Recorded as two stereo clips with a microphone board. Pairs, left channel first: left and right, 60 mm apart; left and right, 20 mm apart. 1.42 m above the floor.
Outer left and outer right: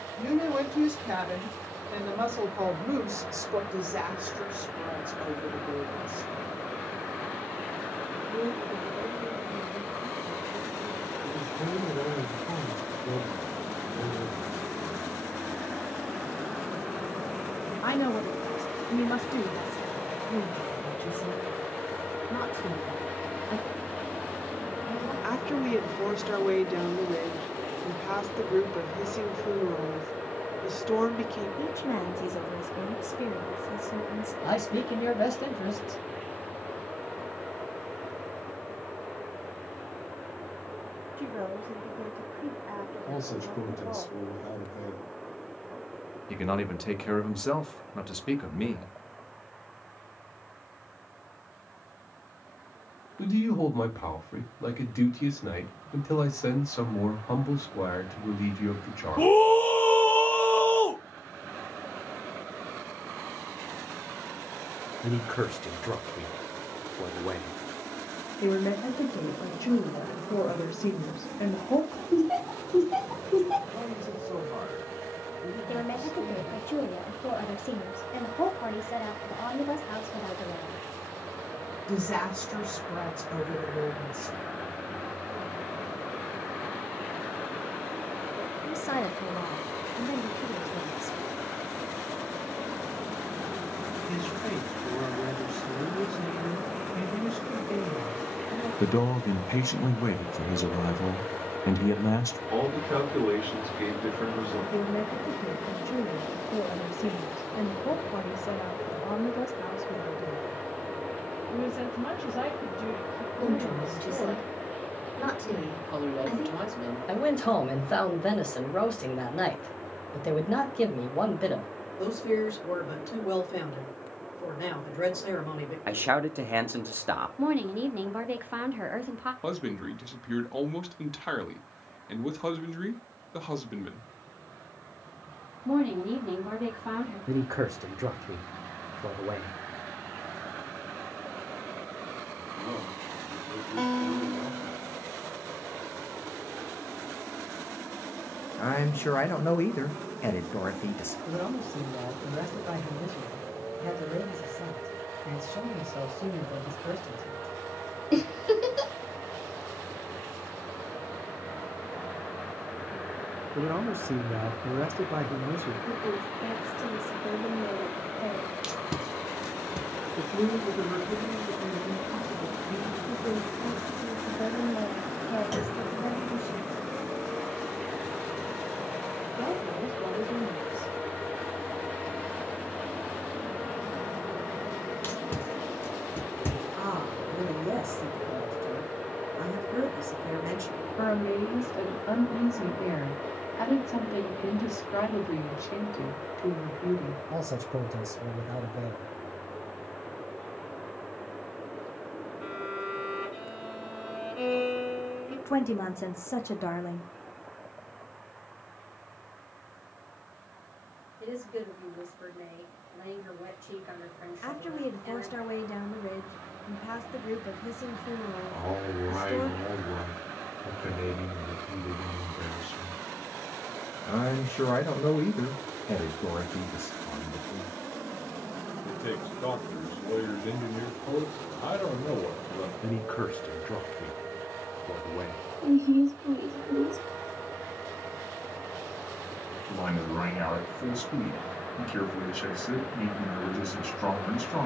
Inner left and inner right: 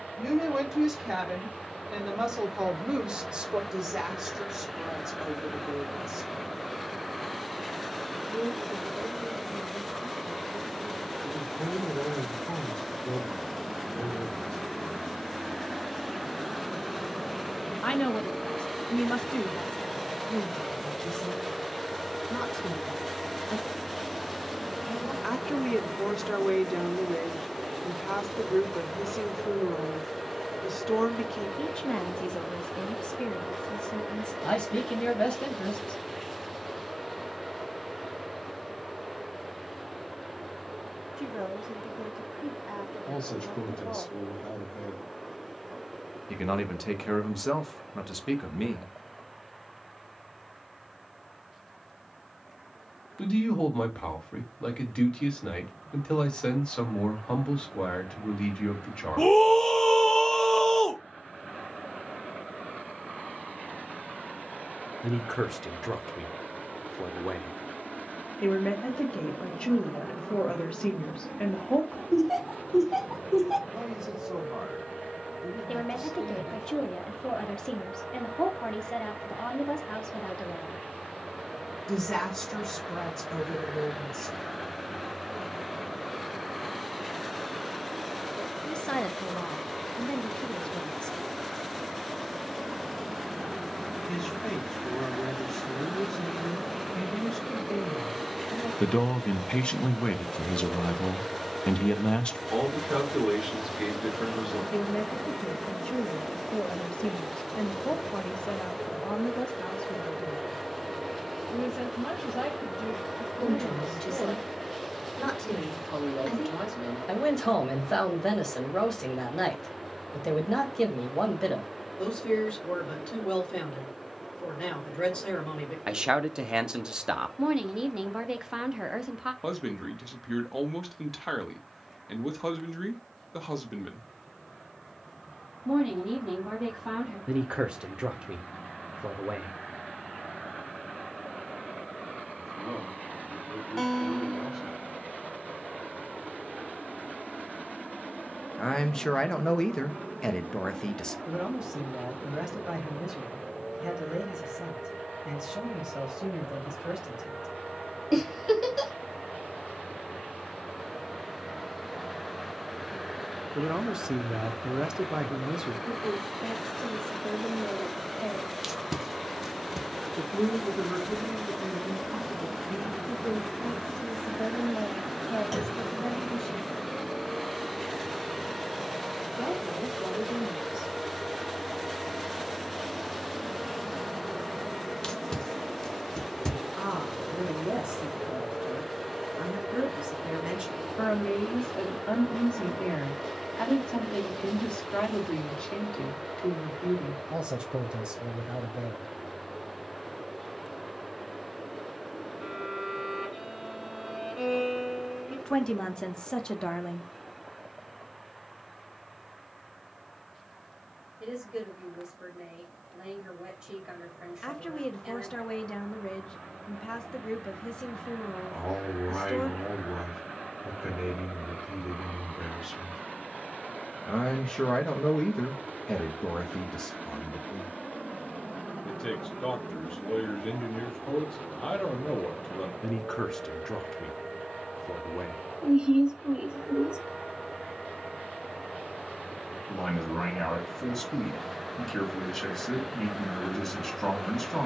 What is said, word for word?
Newman went to his cabin, and the mussel called Moose spoke disaster spreads over the babies. I know what it is. You must do that. You not too bad. After we had forced our way down the ridge and past the group of hissing fumaroles, the storm became... Each man sees over his own experience and certain... I speak in your best interests. She rose and began to creep after... Also struggled to swallow without a bed. He cannot even take care of himself, not to speak of me. But do you hold my palfrey like a duteous knight until I send some more humble squire to relieve you of the charge? Then he cursed and dropped me, fled away. They were met at the gate by Julia and four other seniors, and the whole... Why is it so hard? They were met at the gate by Julia and four other seniors, and the whole party set out for the omnibus house without delay. Disaster spreads over the wilderness. He was silent for a while, and then repeated his words. His face wore a rather serious air and whispered gaily. The dog impatiently waited for his arrival, and he at last... All the calculations gave different results. They were met at the gate by Julia and four other seniors, and the whole party set out for the omnibus house without delay. It was as much as I could do to keep home in the store. Not to. Follow your advertisement. I went home and found venison roasting that night, but they would not give me one bit of it. Those fears were but too well founded. For now, the dread ceremony... I shouted to Hansen to stop. Morning and evening, Barbaik found her earthen pot... Husbandry disappeared almost entirely, and with husbandry, the husbandman. Morning and evening, Barbaik found her... Then he cursed and dropped me, fled away. Well, you're, you're really gossiping. I'm sure I don't know either, added Dorothy. Dis- it would almost seem that, arrested by her misery, he had delayed his ascent, and had shown himself sooner than his first intent. It would almost seem that, arrested by her misery... It is thanks to the suburban mail of Paris. It moved with a rapidity that made it impossible to be... It is thanks to the suburban mayor of Paris that the revolution... Well, girls, what is your news? Ah, really, yes, said the coadjutor. I have heard this affair mentioned. Her amazed and uneasy air added something indescribably enchanting to her beauty. All such protests were without avail. Twenty months and such a darling. It is good of you, whispered May, laying her wet cheek on her French shoulder. After we had forced our way down the ridge and past the group of hissing fumaroles... All right, storm... all right, the Canadian repeated in embarrassment. I'm sure I don't know either, added Dorothy despondently. It takes doctors, lawyers, engineers, poets, and I don't know what to run... Then he cursed and dropped me, fled away. Please, please, please. The line is running out at full speed. He carefully checks it, making the resistance stronger and stronger.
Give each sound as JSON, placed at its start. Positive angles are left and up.
{"t": 0.2, "sound": "a woman speaking", "side_deg": -20, "distance_m": 2.0}
{"t": 3.7, "sound": "a woman speaking", "side_deg": -25, "distance_m": 1.5}
{"t": 8.1, "sound": "a man speaking", "side_deg": -70, "distance_m": 0.9}
{"t": 11.2, "sound": "a man speaking", "side_deg": 55, "distance_m": 0.9}
{"t": 17.8, "sound": "a woman speaking", "side_deg": 65, "distance_m": 0.8}
{"t": 20.3, "sound": "a woman speaking", "side_deg": 30, "distance_m": 1.1}
{"t": 25.2, "sound": "a woman speaking", "side_deg": 5, "distance_m": 0.6}
{"t": 31.6, "sound": "a woman speaking", "side_deg": 55, "distance_m": 1.0}
{"t": 34.4, "sound": "a man speaking", "side_deg": 85, "distance_m": 1.3}
{"t": 41.2, "sound": "a woman speaking", "side_deg": -30, "distance_m": 0.9}
{"t": 43.1, "sound": "a man speaking", "side_deg": 80, "distance_m": 1.1}
{"t": 46.3, "sound": "a man speaking", "side_deg": 5, "distance_m": 0.6}
{"t": 53.2, "sound": "a man speaking", "side_deg": 70, "distance_m": 1.5}
{"t": 59.2, "sound": "a scream", "side_deg": 30, "distance_m": 0.9}
{"t": 65.0, "sound": "a man speaking", "side_deg": 5, "distance_m": 0.6}
{"t": 68.4, "sound": "a woman speaking", "side_deg": 75, "distance_m": 1.2}
{"t": 72.1, "sound": "laughter", "side_deg": -10, "distance_m": 0.6}
{"t": 73.7, "sound": "a man speaking", "side_deg": -30, "distance_m": 1.4}
{"t": 75.7, "sound": "a woman speaking", "side_deg": 45, "distance_m": 0.9}
{"t": 81.9, "sound": "a woman speaking", "side_deg": 15, "distance_m": 1.6}
{"t": 88.7, "sound": "a woman speaking", "side_deg": 55, "distance_m": 0.6}
{"t": 94.1, "sound": "a man speaking", "side_deg": 15, "distance_m": 1.5}
{"t": 98.8, "sound": "a man speaking", "side_deg": 65, "distance_m": 0.6}
{"t": 102.5, "sound": "a man speaking", "side_deg": -30, "distance_m": 1.5}
{"t": 104.7, "sound": "a woman speaking", "side_deg": 60, "distance_m": 0.6}
{"t": 111.5, "sound": "a woman speaking", "side_deg": -10, "distance_m": 0.9}
{"t": 113.4, "sound": "a woman speaking", "side_deg": 35, "distance_m": 1.5}
{"t": 115.8, "sound": "a woman speaking", "side_deg": -10, "distance_m": 1.3}
{"t": 117.1, "sound": "a man speaking", "side_deg": 20, "distance_m": 1.2}
{"t": 122.0, "sound": "a man speaking", "side_deg": 65, "distance_m": 1.6}
{"t": 125.9, "sound": "a man speaking", "side_deg": -40, "distance_m": 0.5}
{"t": 127.4, "sound": "a woman speaking", "side_deg": -30, "distance_m": 0.6}
{"t": 129.4, "sound": "a man speaking", "side_deg": -5, "distance_m": 0.8}
{"t": 135.7, "sound": "a woman speaking", "side_deg": -20, "distance_m": 1.2}
{"t": 137.3, "sound": "a man speaking", "side_deg": -70, "distance_m": 0.5}
{"t": 142.3, "sound": "a man speaking", "side_deg": -20, "distance_m": 1.6}
{"t": 143.8, "sound": "a guitar", "side_deg": 15, "distance_m": 1.2}
{"t": 148.6, "sound": "a man speaking", "side_deg": 45, "distance_m": 0.5}
{"t": 151.2, "sound": "a man speaking", "side_deg": -45, "distance_m": 1.8}
{"t": 158.1, "sound": "a giggle", "side_deg": -5, "distance_m": 2.0}
{"t": 163.6, "sound": "a man speaking", "side_deg": -45, "distance_m": 0.5}
{"t": 165.8, "sound": "a woman speaking", "side_deg": 55, "distance_m": 1.4}
{"t": 168.6, "sound": "tape being pulled", "side_deg": -15, "distance_m": 0.6}
{"t": 170.2, "sound": "a man speaking", "side_deg": -5, "distance_m": 2.0}
{"t": 173.1, "sound": "a woman speaking", "side_deg": 35, "distance_m": 0.8}
{"t": 175.5, "sound": "a clunk", "side_deg": 0, "distance_m": 0.6}
{"t": 179.4, "sound": "a woman speaking", "side_deg": -30, "distance_m": 1.9}
{"t": 185.0, "sound": "tape being pulled", "side_deg": 35, "distance_m": 1.0}
{"t": 186.8, "sound": "a woman speaking", "side_deg": -55, "distance_m": 1.8}
{"t": 191.0, "sound": "a woman speaking", "side_deg": 60, "distance_m": 1.5}
{"t": 197.3, "sound": "a man speaking", "side_deg": -65, "distance_m": 0.6}
{"t": 202.4, "sound": "a violin", "side_deg": -10, "distance_m": 2.5}
{"t": 205.4, "sound": "a woman speaking", "side_deg": 50, "distance_m": 0.8}
{"t": 211.2, "sound": "a woman speaking", "side_deg": -40, "distance_m": 1.8}
{"t": 214.4, "sound": "a woman speaking", "side_deg": 50, "distance_m": 0.9}
{"t": 218.5, "sound": "a man speaking", "side_deg": -15, "distance_m": 2.0}
{"t": 224.1, "sound": "a man speaking", "side_deg": 40, "distance_m": 0.6}
{"t": 228.8, "sound": "a man speaking", "side_deg": 50, "distance_m": 0.7}
{"t": 232.8, "sound": "a man speaking", "side_deg": 25, "distance_m": 0.5}
{"t": 235.6, "sound": "a woman speaking", "side_deg": -60, "distance_m": 0.5}
{"t": 239.7, "sound": "a man speaking", "side_deg": 20, "distance_m": 1.4}